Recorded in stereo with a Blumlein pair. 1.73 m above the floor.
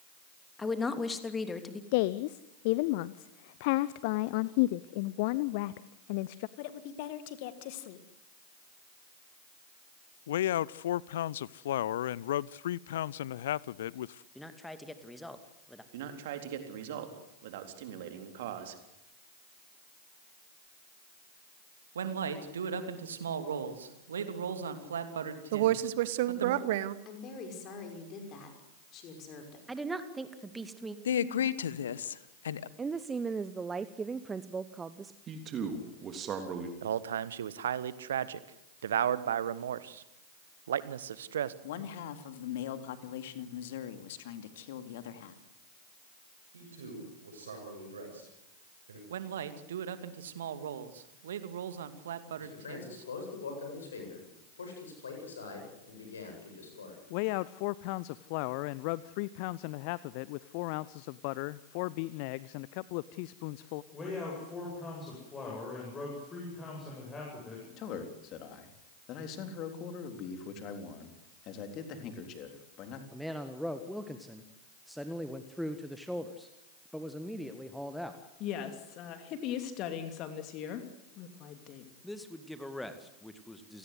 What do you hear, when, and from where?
0.6 s a woman speaking: 15° left, 3 m
1.9 s a woman speaking: 50° left, 0.7 m
6.6 s a woman speaking: 50° left, 2.5 m
10.3 s a man speaking: 60° left, 0.6 m
14.3 s a man speaking: 5° left, 2.5 m
15.9 s a man speaking: 55° right, 3.5 m
21.9 s a man speaking: 65° right, 3 m
25.5 s a woman speaking: 55° right, 1.4 m
27.1 s a woman speaking: 35° left, 5.5 m
29.7 s a woman speaking: 10° right, 2.5 m
31.1 s a woman speaking: 65° left, 1.2 m
32.8 s a woman speaking: 15° right, 0.9 m
35.3 s a man speaking: 25° right, 3.5 m
36.8 s a man speaking: 65° right, 1.3 m
41.6 s a man speaking: 55° left, 2.5 m
46.5 s a man speaking: 70° right, 7 m
49.1 s a man speaking: 60° right, 2 m
52.4 s a man speaking: 70° left, 8.5 m
57.1 s a man speaking: 45° left, 0.7 m
63.9 s a man speaking: 20° left, 9 m
67.8 s a man speaking: 35° left, 4 m
73.1 s a man speaking: straight ahead, 1.7 m
78.4 s a woman speaking: 40° left, 2.5 m
82.0 s a man speaking: 5° left, 2 m